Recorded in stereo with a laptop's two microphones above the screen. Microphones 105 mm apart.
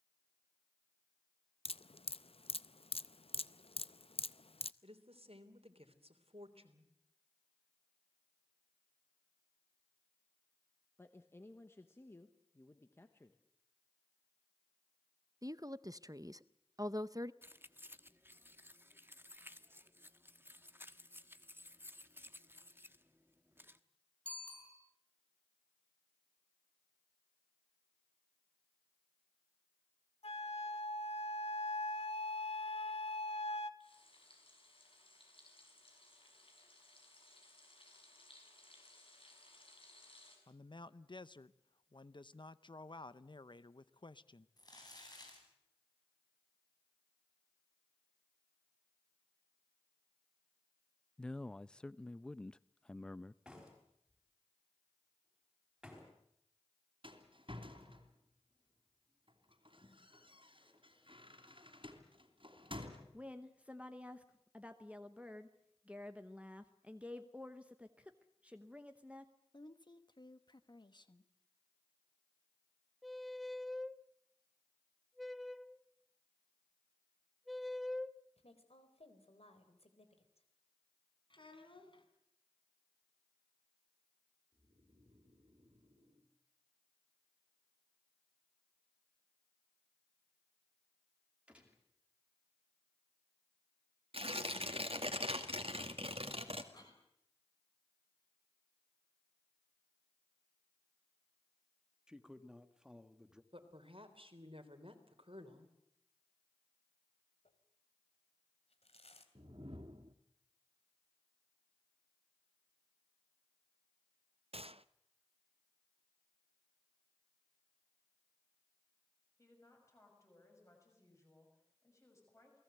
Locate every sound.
1.6 s dripping: 70° left (ahead or behind), 0.7 m
4.8 s a woman speaking: 70° right (ahead or behind), 3 m
11.0 s a woman speaking: 25° left (ahead or behind), 1.1 m
15.4 s a woman speaking: 35° right (ahead or behind), 0.7 m
17.4 s keys jangling: 20° right (ahead or behind), 1.2 m
24.2 s a bicycle bell: 10° left (ahead or behind), 9 m
30.2 s a flute: 80° left, 1.6 m
33.8 s frying: 60° left (ahead or behind), 5.5 m
40.5 s a man speaking: 50° left (ahead or behind), 0.7 m
44.6 s crumpling: 40° left (ahead or behind), 9 m
51.2 s a man speaking: 10° left (ahead or behind), 0.6 m
53.5 s a door slam: 5° right (ahead or behind), 4.5 m
57.0 s a rattle: 55° right (ahead or behind), 3 m
63.1 s a woman speaking: 10° right (ahead or behind), 0.9 m
69.5 s a woman speaking: 45° left (ahead or behind), 1.1 m
73.0 s a squeak: centre (ahead or behind), 0.6 m
78.4 s a woman speaking: 80° left, 3.5 m
81.3 s a child speaking: 55° left (ahead or behind), 5.5 m
84.5 s snoring: 60° right (ahead or behind), 4.5 m
91.5 s a gunshot: 10° right (ahead or behind), 2.5 m
94.1 s tearing paper: 70° right (ahead or behind), 1.9 m
96.7 s a cough: 40° left (ahead or behind), 5.5 m
102.1 s a man speaking: 5° right (ahead or behind), 1.8 m
103.5 s a woman speaking: 60° right (ahead or behind), 3.5 m
107.5 s crumpling: 80° left, 2.5 m
109.3 s a whoosh: 60° right (ahead or behind), 1.4 m
114.5 s a gunshot: 70° right (ahead or behind), 0.6 m
119.4 s a woman speaking: 30° left (ahead or behind), 6.5 m